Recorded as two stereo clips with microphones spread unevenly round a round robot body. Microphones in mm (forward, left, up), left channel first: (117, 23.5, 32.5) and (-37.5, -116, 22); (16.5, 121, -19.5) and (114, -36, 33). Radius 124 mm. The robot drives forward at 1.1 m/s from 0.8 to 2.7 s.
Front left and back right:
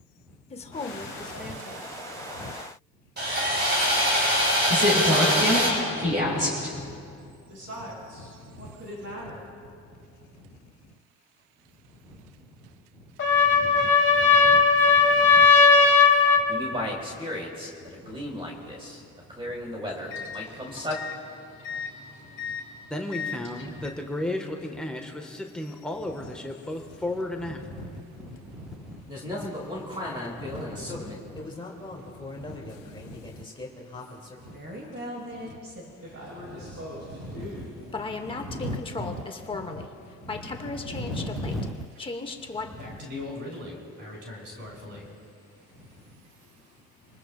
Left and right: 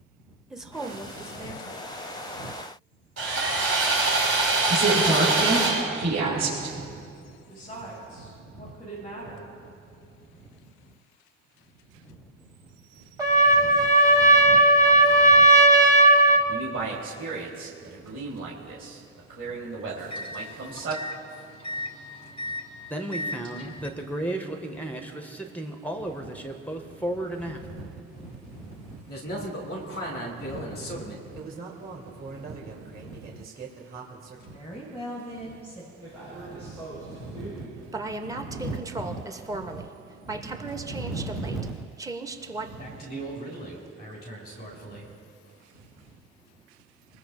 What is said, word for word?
His home was dismantled. Is it dark yet? He asked. Besides, what could it matter? We knew by experience that a gleam like this, a clearing in the weather, might come suddenly. Then we found that the grayish-looking ash was sifting all over the ship, both forward and aft. There's nothing but one quinine pill and a soda. It was not long before another young crane began to skip and hop in circles. Very well, then. If I were disposed to do. But I am now to be controlled as formerly. My temper has changed of late. Changed to what? Back to the old Ridley, I returned scornfully.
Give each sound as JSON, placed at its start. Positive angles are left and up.
{"t": 0.5, "sound": "a woman speaking", "azimuth_deg": 60, "distance_m": 1.0}
{"t": 3.2, "sound": "sawing", "azimuth_deg": -100, "distance_m": 7.5}
{"t": 4.7, "sound": "a woman speaking", "azimuth_deg": -90, "distance_m": 4.0}
{"t": 7.5, "sound": "a woman speaking", "azimuth_deg": -175, "distance_m": 3.5}
{"t": 13.2, "sound": "a trumpet", "azimuth_deg": 20, "distance_m": 1.3}
{"t": 16.5, "sound": "a man speaking", "azimuth_deg": -80, "distance_m": 2.0}
{"t": 19.9, "sound": "a microwave", "azimuth_deg": 70, "distance_m": 2.5}
{"t": 22.9, "sound": "a man speaking", "azimuth_deg": 130, "distance_m": 0.9}
{"t": 29.1, "sound": "a man speaking", "azimuth_deg": 150, "distance_m": 3.0}
{"t": 31.4, "sound": "a man speaking", "azimuth_deg": -20, "distance_m": 2.5}
{"t": 34.5, "sound": "a woman speaking", "azimuth_deg": -170, "distance_m": 1.8}
{"t": 36.0, "sound": "a man speaking", "azimuth_deg": -145, "distance_m": 4.0}
{"t": 37.9, "sound": "a woman speaking", "azimuth_deg": 25, "distance_m": 1.2}
{"t": 42.8, "sound": "a man speaking", "azimuth_deg": 180, "distance_m": 4.0}